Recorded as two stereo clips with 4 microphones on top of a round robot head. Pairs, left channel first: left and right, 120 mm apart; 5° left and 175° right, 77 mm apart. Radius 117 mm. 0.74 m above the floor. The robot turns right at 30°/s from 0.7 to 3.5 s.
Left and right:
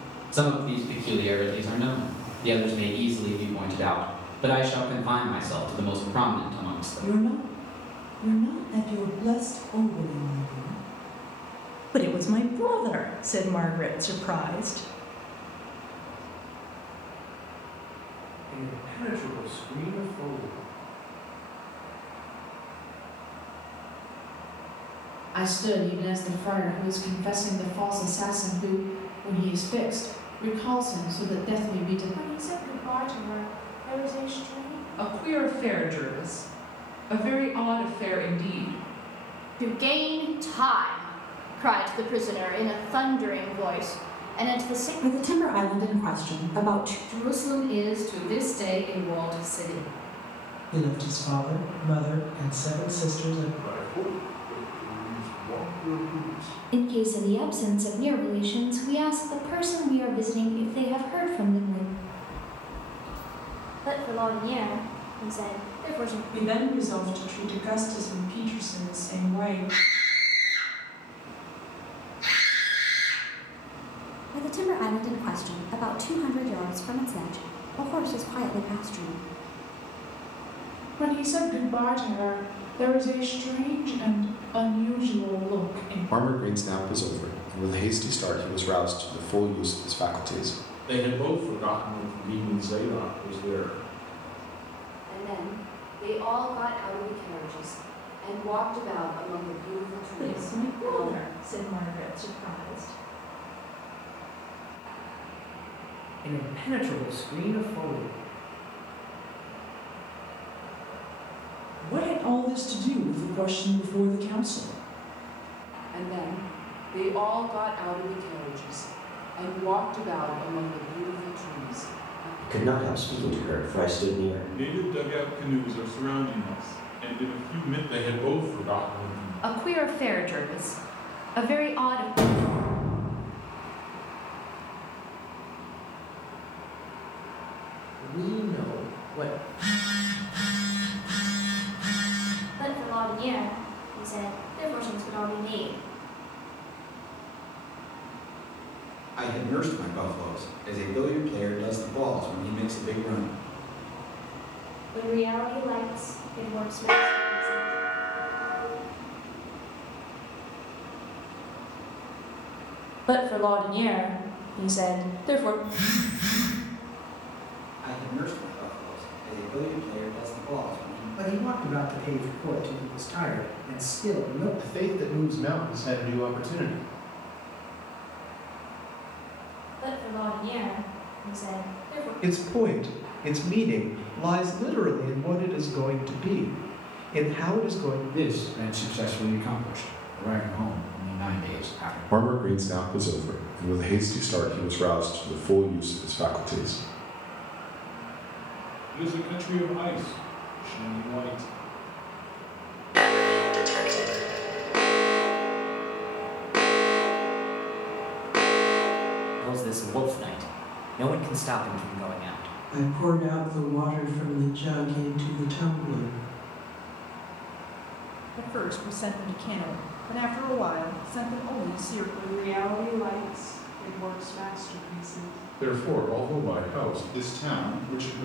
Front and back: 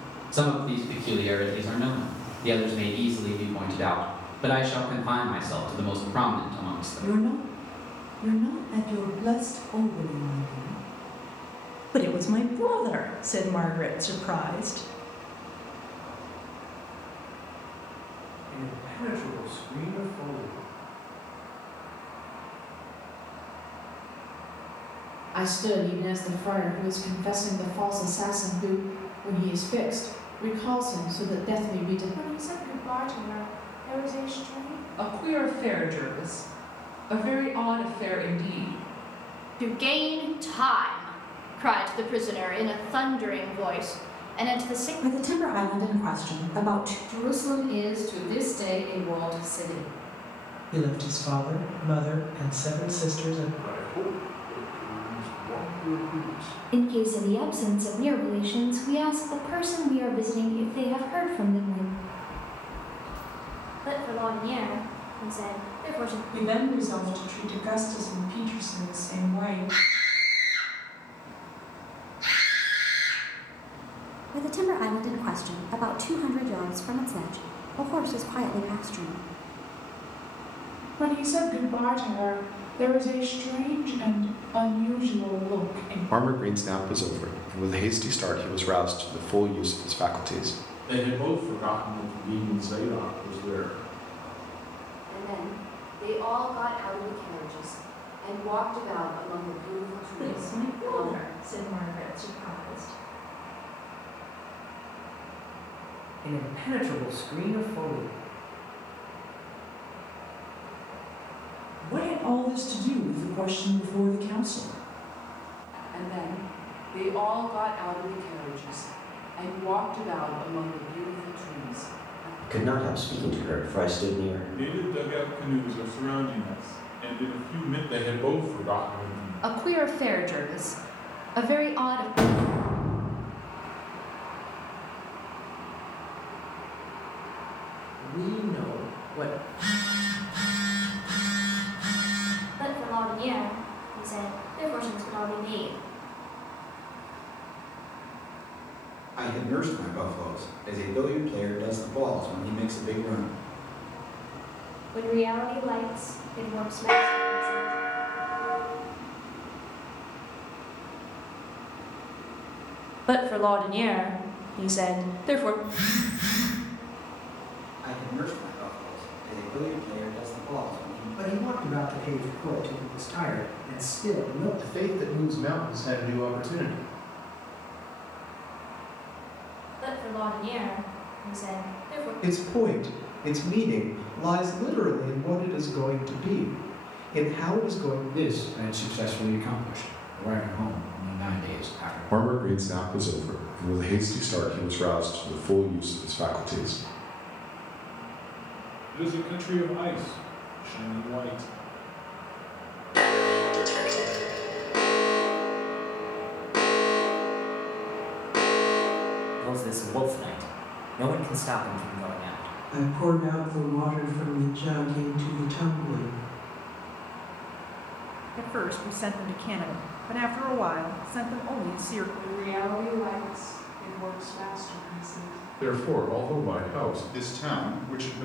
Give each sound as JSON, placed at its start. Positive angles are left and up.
{"t": 0.3, "sound": "a man speaking", "azimuth_deg": -165, "distance_m": 1.0}
{"t": 7.0, "sound": "a woman speaking", "azimuth_deg": 120, "distance_m": 0.9}
{"t": 11.9, "sound": "a woman speaking", "azimuth_deg": 35, "distance_m": 0.6}
{"t": 18.5, "sound": "a man speaking", "azimuth_deg": -130, "distance_m": 1.5}
{"t": 25.3, "sound": "a woman speaking", "azimuth_deg": -145, "distance_m": 1.1}
{"t": 32.1, "sound": "a woman speaking", "azimuth_deg": -25, "distance_m": 1.2}
{"t": 35.0, "sound": "a woman speaking", "azimuth_deg": 175, "distance_m": 1.8}
{"t": 39.6, "sound": "a woman speaking", "azimuth_deg": -95, "distance_m": 0.7}
{"t": 45.0, "sound": "a woman speaking", "azimuth_deg": -150, "distance_m": 1.1}
{"t": 47.1, "sound": "a woman speaking", "azimuth_deg": 180, "distance_m": 1.7}
{"t": 50.7, "sound": "a woman speaking", "azimuth_deg": 110, "distance_m": 0.9}
{"t": 53.6, "sound": "a man speaking", "azimuth_deg": 75, "distance_m": 0.9}
{"t": 56.7, "sound": "a woman speaking", "azimuth_deg": -115, "distance_m": 0.8}
{"t": 61.9, "sound": "footsteps", "azimuth_deg": -130, "distance_m": 1.0}
{"t": 63.9, "sound": "a woman speaking", "azimuth_deg": -135, "distance_m": 0.6}
{"t": 66.3, "sound": "a woman speaking", "azimuth_deg": -175, "distance_m": 1.7}
{"t": 69.7, "sound": "a scream", "azimuth_deg": 165, "distance_m": 1.4}
{"t": 74.3, "sound": "a woman speaking", "azimuth_deg": 145, "distance_m": 0.5}
{"t": 81.0, "sound": "a woman speaking", "azimuth_deg": -140, "distance_m": 1.3}
{"t": 86.1, "sound": "a man speaking", "azimuth_deg": 110, "distance_m": 0.6}
{"t": 90.9, "sound": "a man speaking", "azimuth_deg": -140, "distance_m": 1.5}
{"t": 95.1, "sound": "a woman speaking", "azimuth_deg": -155, "distance_m": 1.9}
{"t": 100.2, "sound": "a woman speaking", "azimuth_deg": -150, "distance_m": 1.0}
{"t": 106.2, "sound": "a man speaking", "azimuth_deg": 180, "distance_m": 0.6}
{"t": 111.8, "sound": "a woman speaking", "azimuth_deg": -125, "distance_m": 1.6}
{"t": 115.9, "sound": "a woman speaking", "azimuth_deg": -50, "distance_m": 0.9}
{"t": 122.4, "sound": "a man speaking", "azimuth_deg": -100, "distance_m": 1.1}
{"t": 124.5, "sound": "a man speaking", "azimuth_deg": 20, "distance_m": 1.0}
{"t": 127.9, "sound": "a man speaking", "azimuth_deg": -145, "distance_m": 1.4}
{"t": 129.4, "sound": "a woman speaking", "azimuth_deg": 165, "distance_m": 0.5}
{"t": 132.2, "sound": "an explosion", "azimuth_deg": -65, "distance_m": 1.1}
{"t": 138.0, "sound": "a woman speaking", "azimuth_deg": 40, "distance_m": 0.7}
{"t": 139.4, "sound": "a phone buzzing", "azimuth_deg": 180, "distance_m": 0.8}
{"t": 142.6, "sound": "a woman speaking", "azimuth_deg": 150, "distance_m": 1.1}
{"t": 149.2, "sound": "a man speaking", "azimuth_deg": 175, "distance_m": 1.2}
{"t": 154.9, "sound": "a woman speaking", "azimuth_deg": 50, "distance_m": 1.1}
{"t": 156.9, "sound": "a bell", "azimuth_deg": -35, "distance_m": 1.0}
{"t": 163.1, "sound": "a woman speaking", "azimuth_deg": 80, "distance_m": 0.6}
{"t": 165.6, "sound": "a phone buzzing", "azimuth_deg": -160, "distance_m": 0.6}
{"t": 167.8, "sound": "a man speaking", "azimuth_deg": -165, "distance_m": 1.7}
{"t": 171.2, "sound": "a man speaking", "azimuth_deg": -45, "distance_m": 1.5}
{"t": 174.6, "sound": "a man speaking", "azimuth_deg": 165, "distance_m": 1.5}
{"t": 179.8, "sound": "a woman speaking", "azimuth_deg": 90, "distance_m": 1.1}
{"t": 182.2, "sound": "a man speaking", "azimuth_deg": -10, "distance_m": 0.9}
{"t": 188.1, "sound": "a man speaking", "azimuth_deg": -150, "distance_m": 0.9}
{"t": 192.1, "sound": "a man speaking", "azimuth_deg": -145, "distance_m": 0.5}
{"t": 198.9, "sound": "a man speaking", "azimuth_deg": -145, "distance_m": 1.6}
{"t": 202.9, "sound": "an alarm", "azimuth_deg": -10, "distance_m": 0.6}
{"t": 209.4, "sound": "a man speaking", "azimuth_deg": -165, "distance_m": 0.7}
{"t": 212.7, "sound": "a woman speaking", "azimuth_deg": -150, "distance_m": 2.0}
{"t": 218.4, "sound": "a woman speaking", "azimuth_deg": 125, "distance_m": 0.5}
{"t": 222.2, "sound": "a woman speaking", "azimuth_deg": -145, "distance_m": 0.8}
{"t": 225.6, "sound": "a man speaking", "azimuth_deg": -85, "distance_m": 1.2}
{"t": 227.1, "sound": "a man speaking", "azimuth_deg": 70, "distance_m": 1.0}